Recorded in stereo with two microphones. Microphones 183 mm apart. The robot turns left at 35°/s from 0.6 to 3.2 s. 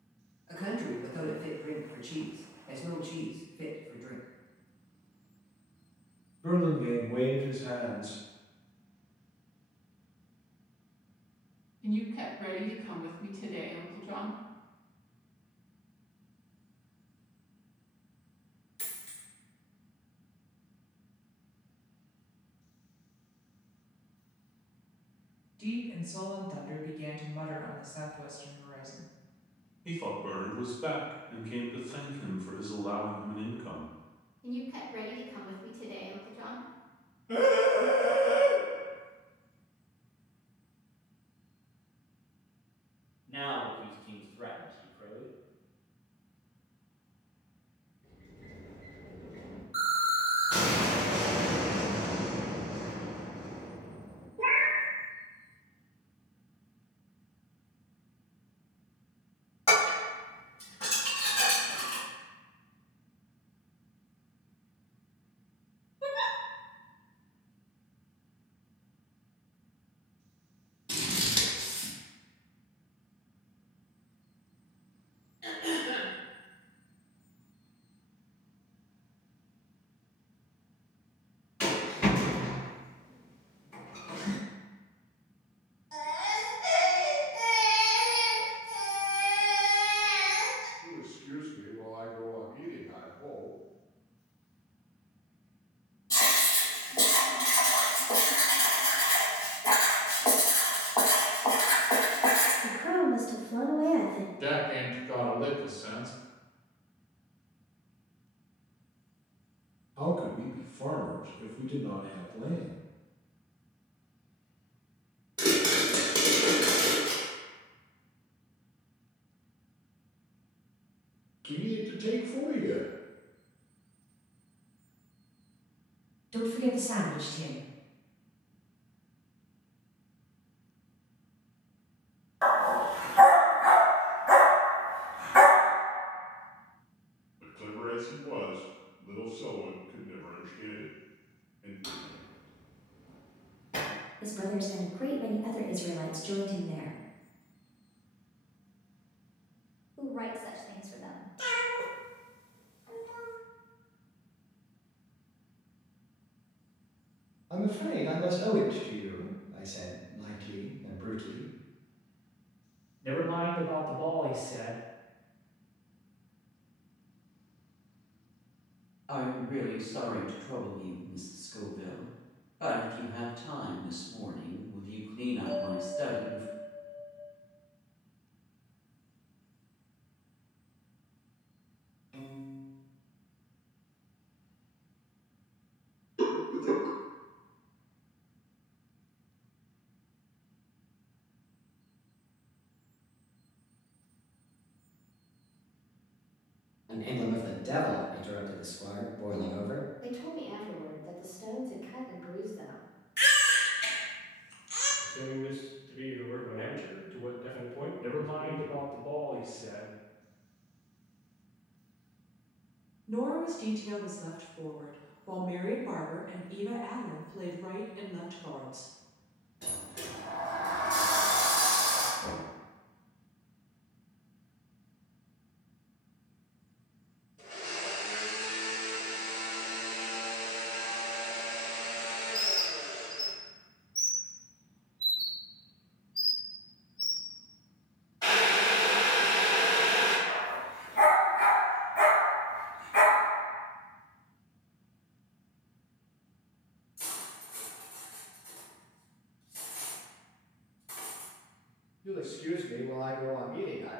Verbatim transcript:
A country without a fit drink for cheese has no cheese fit for drink. Burlingame waved his hands. And you kept ready to come with me today, Uncle John? Deep and sullen thunder began to mutter on the southwestern horizon. He thought Bernard was back and came to thank him for his allowing him an income. And you kept ready to come with me today, Uncle John? Now the Goose King threatens, he crowed. Jack ain't got a lick of sense. How could we be farmers if we did not have land? Give me it to take for you. Don't forget the sandwich, Tim. His brothers and a great many other Israelites joined him there. Who writes such things for them? I'm afraid I must owe it to you, I said, lightly and brutally. Never mind about the ball, he said. I'm really sorry to trouble you, Missus Scoville. But if you have time this morning, will you clean up my study? An emblem of the devil, interrupted the squire, boiling over. They told me afterward that the stones had cut and bruised them. Assuming this to be the word of an answer, to what definite point? Never mind about the ball, he said. Nora's detail was left forward, while Marion Barber and Eva Allen played right and left guards. You'll excuse me while I go on meeting.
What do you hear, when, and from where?
0.5 s a man speaking: 45° left, 1.5 m; by 4.2 s 45° right, 1.5 m
6.4 s a man speaking: 30° left (ahead or behind), 1.9 m
11.8 s a woman speaking: 40° left (ahead or behind), 1.7 m
18.8 s a dropped coin: 35° left (ahead or behind), 1.2 m
25.6 s a woman speaking: 30° left (ahead or behind), 1.8 m
29.9 s a man speaking: 5° right (ahead or behind), 0.8 m
34.4 s a woman speaking: 15° right (ahead or behind), 1.2 m
37.3 s a scream: 60° left (ahead or behind), 1.9 m
43.3 s a man speaking: 40° left (ahead or behind), 1.7 m
48.0 s a sliding door: 80° left, 0.9 m
49.7 s an explosion: 5° right (ahead or behind), 1.5 m
54.4 s a cat meowing: 40° right (ahead or behind), 0.6 m
59.7 s dishes clattering: 35° left (ahead or behind), 2.0 m
66.0 s a giggle: 25° left (ahead or behind), 1.2 m
70.9 s scissors: 25° right (ahead or behind), 0.6 m
75.4 s throat clearing: 60° left (ahead or behind), 1.0 m
81.6 s a rattle: 15° left (ahead or behind), 1.9 m
85.9 s a baby crying: 40° right (ahead or behind), 1.3 m
90.8 s a man speaking: 15° left (ahead or behind), 1.2 m
96.1 s writing: 20° left (ahead or behind), 0.7 m
102.6 s a woman speaking: 60° left (ahead or behind), 2.0 m
104.4 s a man speaking: centre (ahead or behind), 0.9 m
110.0 s a man speaking: 25° right (ahead or behind), 1.2 m
115.4 s a pop: 25° right (ahead or behind), 0.8 m
117.0 s a camera shutter: 30° left (ahead or behind), 1.1 m
121.4 s a man speaking: 20° right (ahead or behind), 0.9 m
126.3 s a woman speaking: 35° right (ahead or behind), 1.2 m
132.4 s a dog barking: centre (ahead or behind), 1.1 m
137.4 s a man speaking: 5° left (ahead or behind), 0.9 m
141.8 s a drawer: 45° left (ahead or behind), 0.7 m
144.2 s a woman speaking: 10° right (ahead or behind), 0.8 m
150.0 s a woman speaking: 15° left (ahead or behind), 0.8 m
151.4 s a cat meowing: 30° left (ahead or behind), 0.6 m
157.5 s a man speaking: 35° right (ahead or behind), 1.2 m
163.0 s a man speaking: 20° left (ahead or behind), 1.4 m
169.1 s a woman speaking: 55° left (ahead or behind), 1.8 m
175.4 s a bell: 20° right (ahead or behind), 0.9 m
182.1 s a piano: 5° left (ahead or behind), 1.1 m
186.2 s a rattle: 50° left (ahead or behind), 1.7 m
196.9 s a man speaking: 20° left (ahead or behind), 0.9 m
200.0 s a woman speaking: 20° left (ahead or behind), 1.0 m
203.2 s a baby crying: 70° left (ahead or behind), 0.5 m
205.0 s a man speaking: 40° left (ahead or behind), 1.4 m
208.0 s a man speaking: 35° left (ahead or behind), 1.1 m
213.1 s a woman speaking: 20° right (ahead or behind), 0.9 m
219.6 s a sliding door: 80° right, 0.7 m
222.2 s knocking: 65° left (ahead or behind), 1.6 m
227.4 s a blender: 45° right (ahead or behind), 1.0 m
232.3 s a bird: 50° right (ahead or behind), 0.9 m
238.2 s boiling: 20° left (ahead or behind), 1.2 m
240.3 s a dog barking: 75° left (ahead or behind), 1.8 m
247.0 s cutlery clinking: 55° left (ahead or behind), 1.1 m
252.0 s a man speaking: 55° left (ahead or behind), 1.7 m